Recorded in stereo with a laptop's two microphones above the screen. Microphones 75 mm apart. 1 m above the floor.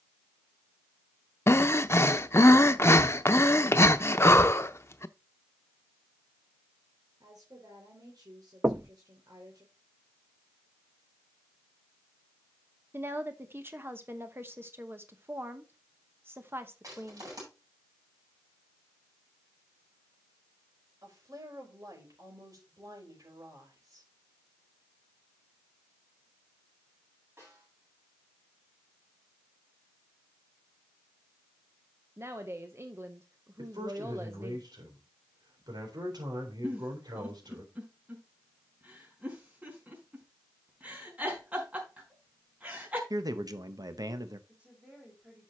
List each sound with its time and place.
1.5 s breathing: 35° left (ahead or behind), 0.7 m
7.2 s a woman speaking: 60° right (ahead or behind), 3 m
8.6 s knocking: 30° right (ahead or behind), 0.5 m
12.9 s a woman speaking: 30° right (ahead or behind), 1.0 m
16.8 s crushing: 50° right (ahead or behind), 6.5 m
21.0 s a woman speaking: 50° right (ahead or behind), 5 m
27.4 s a snare drum: 35° right (ahead or behind), 6 m
32.2 s a woman speaking: 35° right (ahead or behind), 0.8 m
33.6 s a man speaking: 65° right (ahead or behind), 4 m
36.6 s a giggle: 20° right (ahead or behind), 4.5 m
43.1 s a man speaking: 55° right (ahead or behind), 1.0 m
44.5 s a woman speaking: 15° right (ahead or behind), 4 m